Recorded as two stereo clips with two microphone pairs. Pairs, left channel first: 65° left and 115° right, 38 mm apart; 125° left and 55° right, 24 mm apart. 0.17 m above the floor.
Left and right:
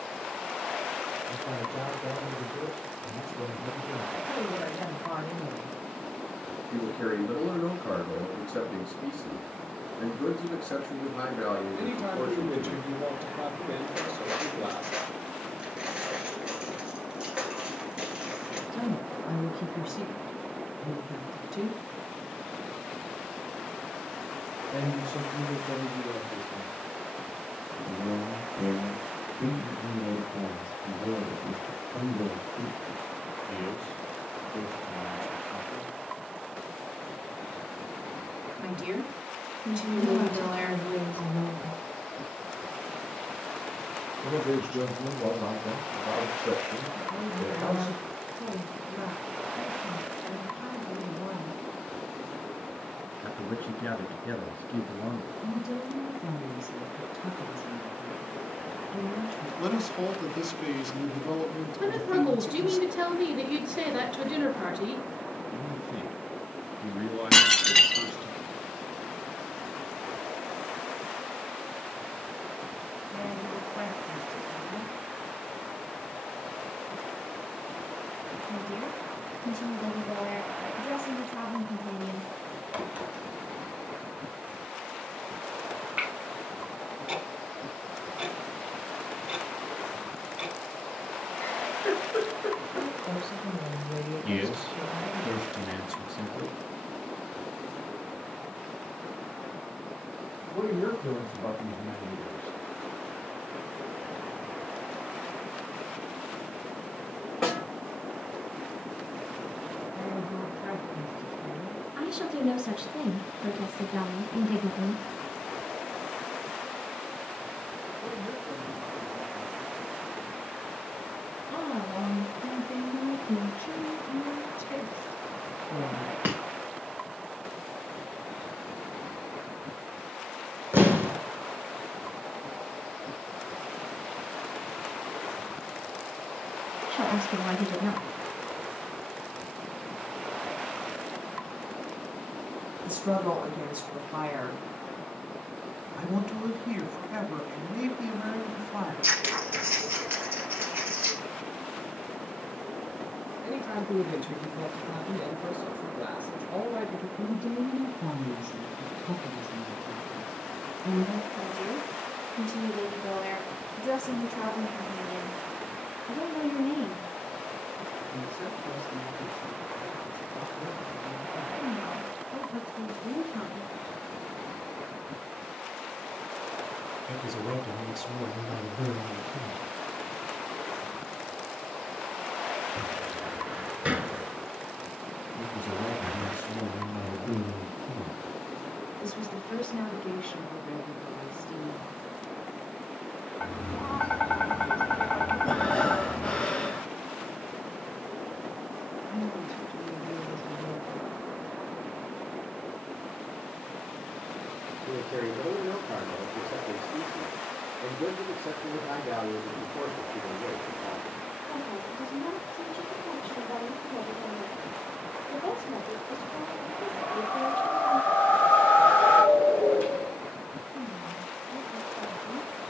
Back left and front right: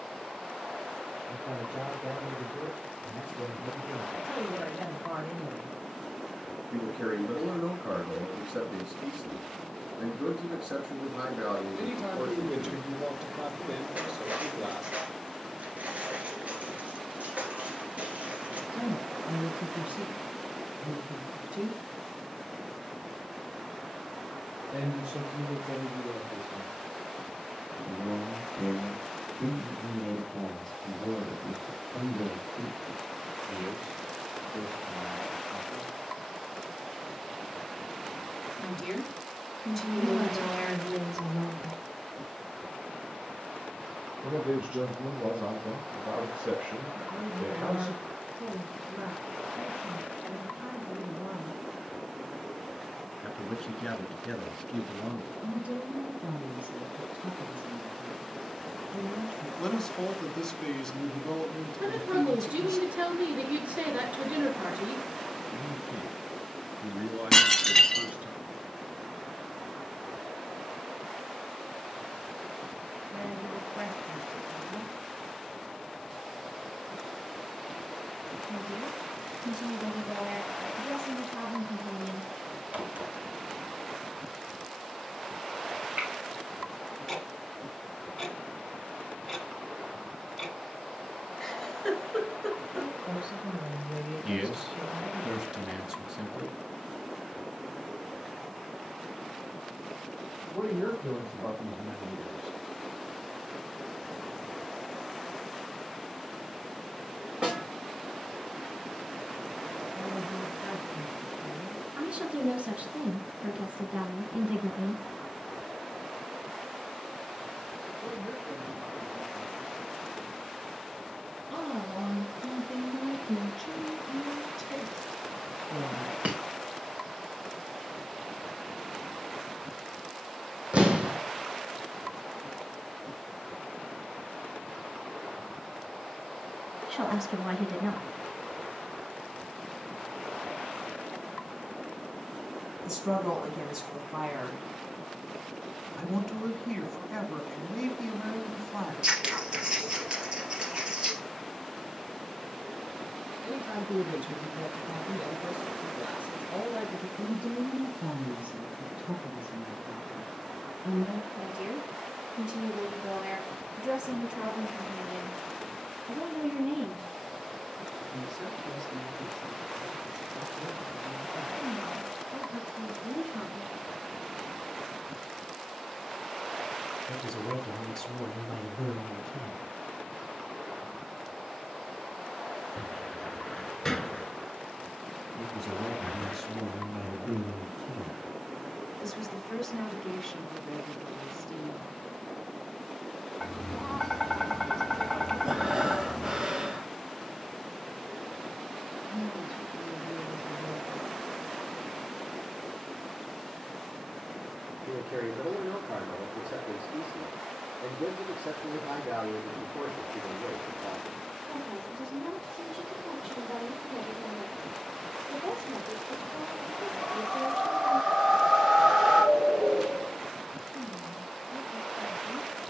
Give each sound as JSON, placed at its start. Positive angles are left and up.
{"t": 1.3, "sound": "a man speaking", "azimuth_deg": -10, "distance_m": 5.0}
{"t": 4.1, "sound": "a man speaking", "azimuth_deg": 20, "distance_m": 4.0}
{"t": 6.7, "sound": "a man speaking", "azimuth_deg": -5, "distance_m": 2.5}
{"t": 11.8, "sound": "a man speaking", "azimuth_deg": -115, "distance_m": 2.5}
{"t": 13.9, "sound": "cutlery clinking", "azimuth_deg": -55, "distance_m": 1.8}
{"t": 18.7, "sound": "a woman speaking", "azimuth_deg": -40, "distance_m": 2.5}
{"t": 24.7, "sound": "a man speaking", "azimuth_deg": -10, "distance_m": 3.5}
{"t": 27.8, "sound": "a man speaking", "azimuth_deg": -155, "distance_m": 2.0}
{"t": 33.5, "sound": "a man speaking", "azimuth_deg": -15, "distance_m": 3.5}
{"t": 38.6, "sound": "a woman speaking", "azimuth_deg": -160, "distance_m": 1.5}
{"t": 40.0, "sound": "a woman speaking", "azimuth_deg": 35, "distance_m": 2.0}
{"t": 44.2, "sound": "a man speaking", "azimuth_deg": -45, "distance_m": 2.0}
{"t": 47.0, "sound": "a woman speaking", "azimuth_deg": -50, "distance_m": 2.5}
{"t": 53.2, "sound": "a man speaking", "azimuth_deg": 55, "distance_m": 2.0}
{"t": 55.4, "sound": "a woman speaking", "azimuth_deg": -45, "distance_m": 2.5}
{"t": 59.6, "sound": "a man speaking", "azimuth_deg": 160, "distance_m": 1.0}
{"t": 61.8, "sound": "a woman speaking", "azimuth_deg": -55, "distance_m": 2.0}
{"t": 65.5, "sound": "a man speaking", "azimuth_deg": -50, "distance_m": 1.9}
{"t": 67.3, "sound": "dishes clattering", "azimuth_deg": 100, "distance_m": 0.7}
{"t": 73.1, "sound": "a woman speaking", "azimuth_deg": -10, "distance_m": 1.1}
{"t": 78.5, "sound": "a woman speaking", "azimuth_deg": -5, "distance_m": 4.5}
{"t": 82.7, "sound": "a crack", "azimuth_deg": -65, "distance_m": 1.8}
{"t": 87.1, "sound": "ticking", "azimuth_deg": -155, "distance_m": 1.7}
{"t": 91.4, "sound": "a giggle", "azimuth_deg": 40, "distance_m": 2.0}
{"t": 92.7, "sound": "a woman speaking", "azimuth_deg": -10, "distance_m": 3.5}
{"t": 94.2, "sound": "a man speaking", "azimuth_deg": -75, "distance_m": 1.2}
{"t": 100.5, "sound": "a man speaking", "azimuth_deg": 15, "distance_m": 4.5}
{"t": 107.4, "sound": "a snare drum", "azimuth_deg": -10, "distance_m": 5.0}
{"t": 110.0, "sound": "a woman speaking", "azimuth_deg": 170, "distance_m": 1.8}
{"t": 112.0, "sound": "a woman speaking", "azimuth_deg": -55, "distance_m": 1.9}
{"t": 118.0, "sound": "a man speaking", "azimuth_deg": -140, "distance_m": 1.3}
{"t": 121.5, "sound": "a woman speaking", "azimuth_deg": 35, "distance_m": 4.0}
{"t": 126.2, "sound": "breaking glass", "azimuth_deg": -85, "distance_m": 2.5}
{"t": 130.7, "sound": "an explosion", "azimuth_deg": -95, "distance_m": 1.7}
{"t": 136.8, "sound": "a woman speaking", "azimuth_deg": -115, "distance_m": 1.3}
{"t": 142.8, "sound": "a woman speaking", "azimuth_deg": -110, "distance_m": 1.2}
{"t": 146.0, "sound": "a man speaking", "azimuth_deg": -160, "distance_m": 1.2}
{"t": 149.0, "sound": "scissors", "azimuth_deg": -110, "distance_m": 2.5}
{"t": 153.4, "sound": "a man speaking", "azimuth_deg": -80, "distance_m": 2.5}
{"t": 157.2, "sound": "a woman speaking", "azimuth_deg": -60, "distance_m": 2.5}
{"t": 161.4, "sound": "a woman speaking", "azimuth_deg": -5, "distance_m": 3.5}
{"t": 168.0, "sound": "a man speaking", "azimuth_deg": 15, "distance_m": 3.0}
{"t": 171.6, "sound": "a woman speaking", "azimuth_deg": -75, "distance_m": 2.0}
{"t": 177.1, "sound": "a man speaking", "azimuth_deg": 175, "distance_m": 1.6}
{"t": 182.8, "sound": "a cupboard door", "azimuth_deg": -165, "distance_m": 0.6}
{"t": 185.4, "sound": "a man speaking", "azimuth_deg": 30, "distance_m": 4.5}
{"t": 189.0, "sound": "a woman speaking", "azimuth_deg": 55, "distance_m": 1.3}
{"t": 193.4, "sound": "tapping", "azimuth_deg": 55, "distance_m": 0.8}
{"t": 195.5, "sound": "breathing", "azimuth_deg": 0, "distance_m": 0.7}
{"t": 199.1, "sound": "a woman speaking", "azimuth_deg": -10, "distance_m": 4.5}
{"t": 204.9, "sound": "a man speaking", "azimuth_deg": -80, "distance_m": 3.0}
{"t": 211.5, "sound": "a woman speaking", "azimuth_deg": 10, "distance_m": 4.0}
{"t": 217.0, "sound": "a whoosh", "azimuth_deg": 15, "distance_m": 3.5}
{"t": 220.7, "sound": "a woman speaking", "azimuth_deg": -5, "distance_m": 5.0}